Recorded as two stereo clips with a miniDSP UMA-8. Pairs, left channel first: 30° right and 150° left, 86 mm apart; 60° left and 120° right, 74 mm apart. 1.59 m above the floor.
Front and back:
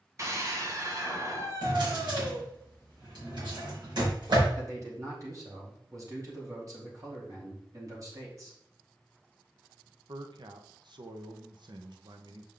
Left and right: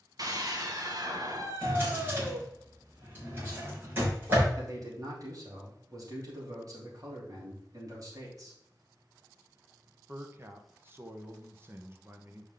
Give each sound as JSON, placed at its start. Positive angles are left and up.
{"t": 0.2, "sound": "a scream", "azimuth_deg": -155, "distance_m": 1.8}
{"t": 1.6, "sound": "a drawer", "azimuth_deg": 180, "distance_m": 4.0}
{"t": 4.5, "sound": "a man speaking", "azimuth_deg": -160, "distance_m": 3.0}
{"t": 10.1, "sound": "a man speaking", "azimuth_deg": 180, "distance_m": 0.9}